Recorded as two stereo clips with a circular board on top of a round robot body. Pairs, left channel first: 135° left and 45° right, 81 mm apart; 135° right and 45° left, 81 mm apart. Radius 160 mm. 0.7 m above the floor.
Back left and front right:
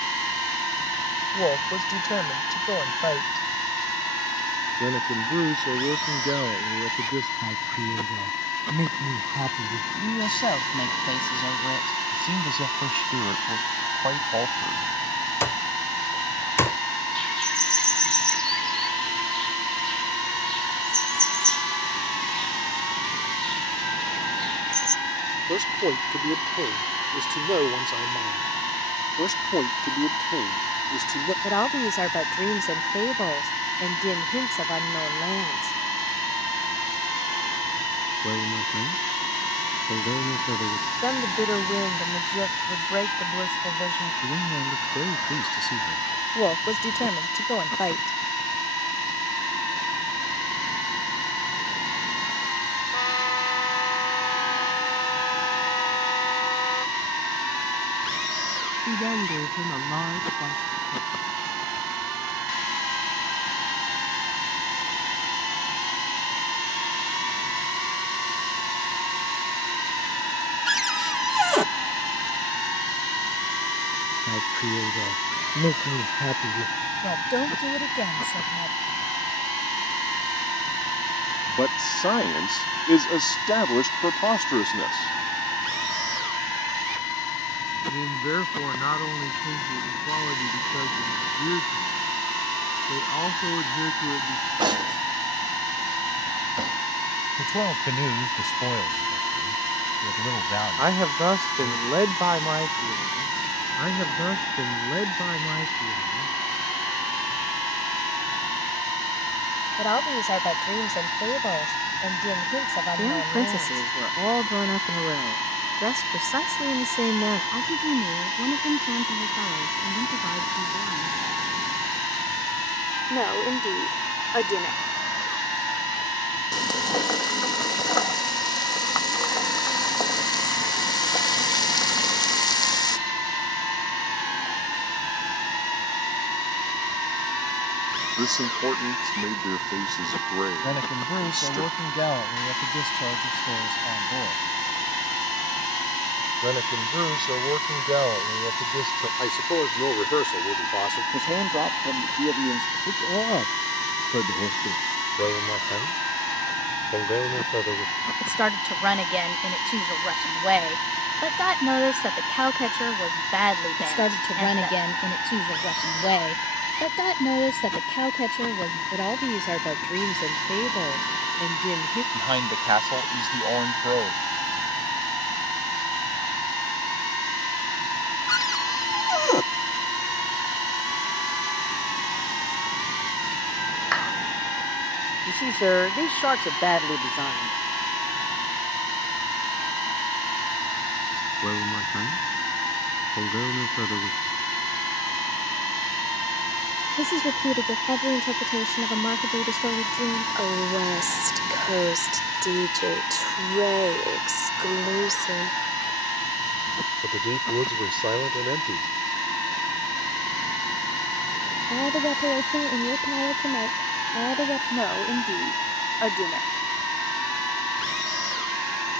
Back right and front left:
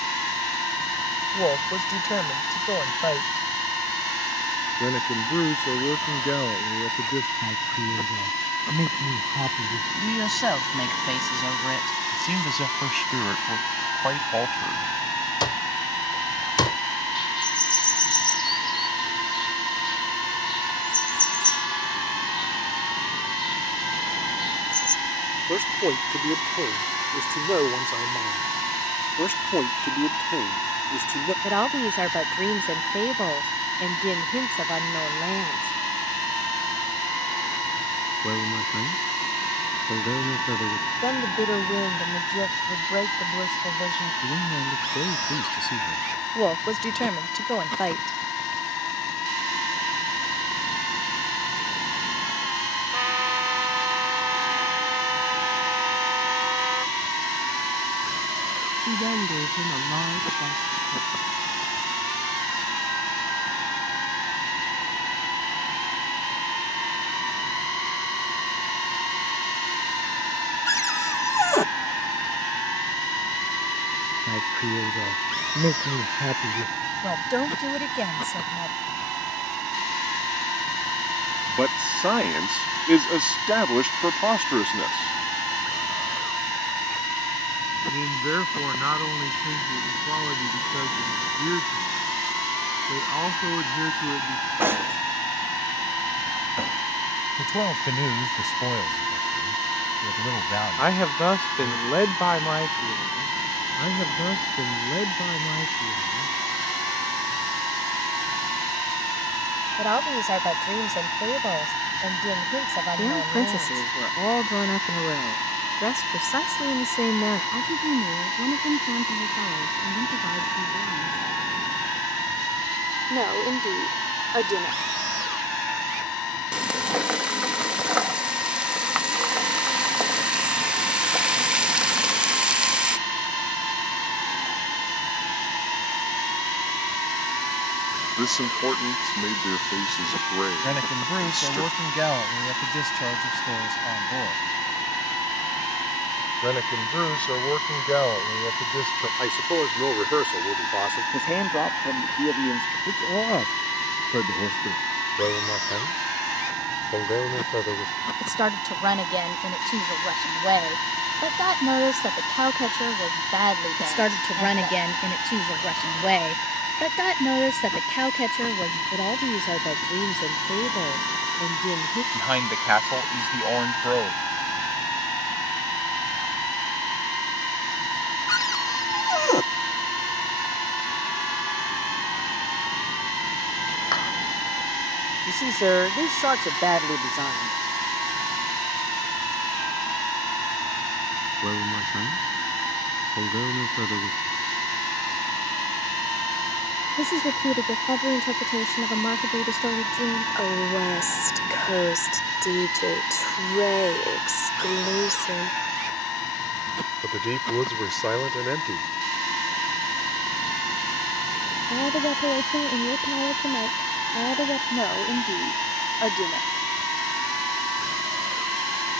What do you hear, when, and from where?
1.3 s a woman speaking: 175° left
4.8 s a man speaking: 75° right
7.4 s a man speaking: straight ahead
9.9 s a woman speaking: 135° left
12.1 s a man speaking: 45° right
15.4 s an alarm clock: 165° right
17.1 s a bird: 145° right
25.5 s a man speaking: 20° right
29.2 s a man speaking: 165° left
31.4 s a woman speaking: 105° left
38.2 s a man speaking: 145° left
41.0 s a woman speaking: 160° right
44.2 s a man speaking: 140° right
46.4 s a woman speaking: 140° left
52.9 s a trumpet: 105° left
58.9 s a woman speaking: 20° left
70.7 s a cupboard door: 125° right
74.3 s a man speaking: 90° left
77.0 s a woman speaking: 135° left
81.5 s a man speaking: 120° left
87.9 s a man speaking: 105° left
94.6 s cutlery clinking: 20° right
97.4 s a man speaking: straight behind
100.8 s a man speaking: 70° right
103.8 s a man speaking: 130° right
109.8 s a woman speaking: 95° left
113.0 s a woman speaking: 90° right
117.5 s a woman speaking: 15° left
123.1 s a woman speaking: 75° left
126.5 s frying: 120° left
138.2 s a man speaking: 40° right
140.6 s a man speaking: 135° left
146.4 s a man speaking: 60° right
149.2 s a man speaking: 115° left
151.1 s a man speaking: 65° right
152.9 s a man speaking: 160° left
155.2 s a man speaking: straight behind
158.2 s a woman speaking: 30° left
163.8 s a woman speaking: 140° left
168.9 s a woman speaking: 145° right
172.1 s a man speaking: 25° right
178.3 s a cupboard door: straight behind
183.9 s a clap: 145° right
185.3 s a man speaking: 75° left
191.4 s a man speaking: 70° left
197.0 s a woman speaking: 175° left
200.3 s a woman speaking: 85° right
207.0 s a man speaking: 45° right
211.7 s a woman speaking: 160° right
214.7 s a woman speaking: 165° right